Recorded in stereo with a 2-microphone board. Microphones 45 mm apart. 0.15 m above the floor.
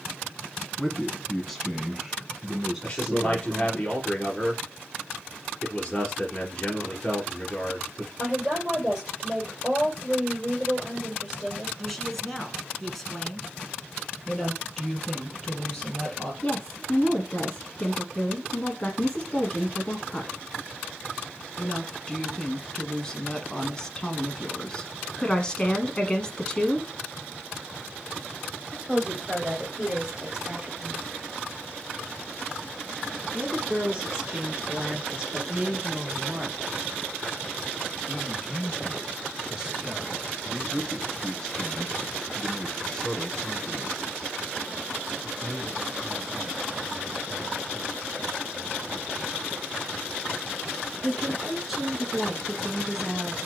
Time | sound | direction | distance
0.8 | a man speaking | 10° left (ahead or behind) | 1.2 m
2.8 | a man speaking | 10° left (ahead or behind) | 2 m
8.2 | a woman speaking | 20° right (ahead or behind) | 4.5 m
11.8 | a man speaking | 5° left (ahead or behind) | 1.4 m
14.3 | a woman speaking | 5° left (ahead or behind) | 4.5 m
16.4 | a woman speaking | 25° left (ahead or behind) | 1.3 m
21.6 | a woman speaking | 15° left (ahead or behind) | 1.3 m
25.2 | a woman speaking | 20° left (ahead or behind) | 1.1 m
28.7 | a woman speaking | 10° right (ahead or behind) | 1.9 m
33.3 | a woman speaking | 20° right (ahead or behind) | 3 m
38.1 | a man speaking | 15° right (ahead or behind) | 2.5 m
40.7 | a man speaking | 15° left (ahead or behind) | 1.0 m
45.2 | a man speaking | 5° right (ahead or behind) | 4.5 m
51.0 | a woman speaking | 5° right (ahead or behind) | 2.5 m